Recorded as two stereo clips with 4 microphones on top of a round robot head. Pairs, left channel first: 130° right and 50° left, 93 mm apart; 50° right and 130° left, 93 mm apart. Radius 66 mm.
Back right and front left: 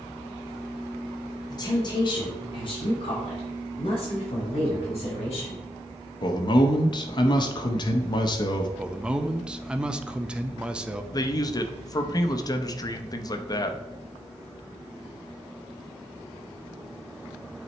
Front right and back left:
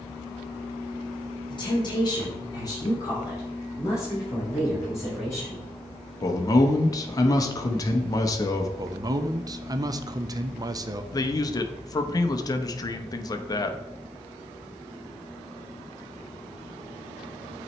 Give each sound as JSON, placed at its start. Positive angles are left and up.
{"t": 1.5, "sound": "a woman speaking", "azimuth_deg": -85, "distance_m": 1.8}
{"t": 6.2, "sound": "a man speaking", "azimuth_deg": -95, "distance_m": 0.8}
{"t": 8.8, "sound": "a man speaking", "azimuth_deg": 125, "distance_m": 0.6}
{"t": 11.1, "sound": "a man speaking", "azimuth_deg": -90, "distance_m": 0.7}